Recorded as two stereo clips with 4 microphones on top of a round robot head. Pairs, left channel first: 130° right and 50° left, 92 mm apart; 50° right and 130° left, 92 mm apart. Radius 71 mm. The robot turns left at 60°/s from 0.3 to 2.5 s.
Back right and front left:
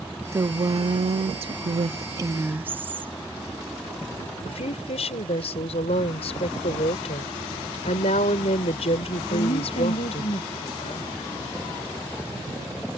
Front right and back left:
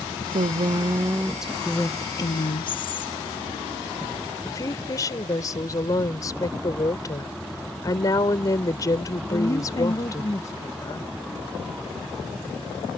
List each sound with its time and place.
0.3 s a woman speaking: 110° left; by 3.1 s 20° right
4.5 s a woman speaking: 105° right
9.3 s a woman speaking: 105° right